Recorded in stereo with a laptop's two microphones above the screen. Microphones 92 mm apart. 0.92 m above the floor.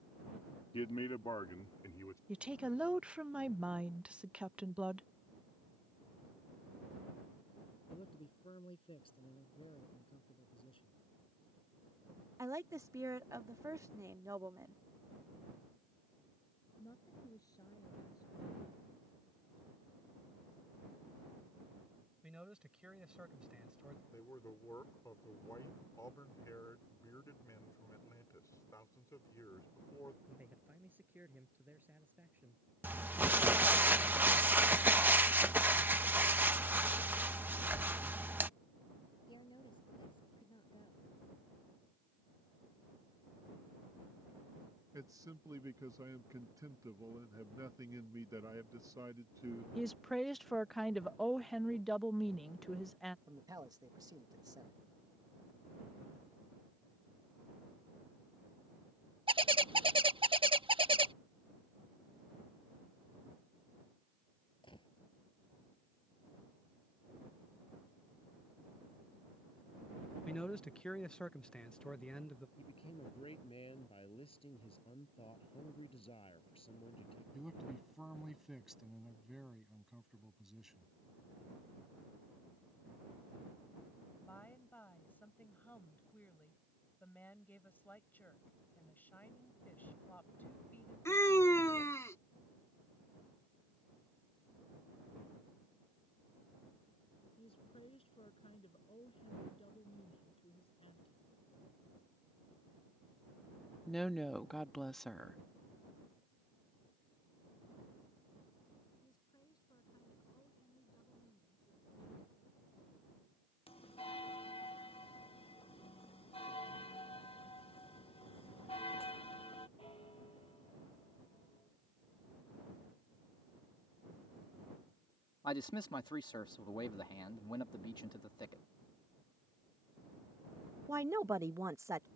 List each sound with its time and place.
0.7 s a man speaking: 70° left (ahead or behind); by 2.2 s 35° left (ahead or behind)
2.3 s a woman speaking: 10° right (ahead or behind)
7.9 s a man speaking: 70° left (ahead or behind)
12.4 s a woman speaking: 35° right (ahead or behind)
16.8 s a woman speaking: 40° left (ahead or behind)
22.2 s a man speaking: 10° right (ahead or behind)
24.1 s a man speaking: 35° left (ahead or behind)
30.3 s a man speaking: 20° right (ahead or behind)
32.8 s crumpling: 20° right (ahead or behind)
39.3 s a woman speaking: 55° left (ahead or behind)
44.9 s a man speaking: 35° right (ahead or behind)
49.8 s a woman speaking: centre (ahead or behind)
53.3 s a man speaking: 40° right (ahead or behind)
59.3 s a bird: 65° right (ahead or behind)
64.6 s a gunshot: 60° left (ahead or behind)
70.2 s a man speaking: 10° left (ahead or behind)
72.6 s a man speaking: 70° left (ahead or behind)
77.3 s a man speaking: 5° right (ahead or behind)
84.2 s a woman speaking: 20° left (ahead or behind)
91.0 s a scream: 30° left (ahead or behind)
97.4 s a woman speaking: 75° left (ahead or behind)
103.9 s a woman speaking: 5° left (ahead or behind)
109.0 s a woman speaking: 45° left (ahead or behind)
113.7 s a bell: 80° left
119.8 s a bell: 75° left (ahead or behind)
125.4 s a man speaking: 50° left (ahead or behind)
130.9 s a woman speaking: 30° right (ahead or behind)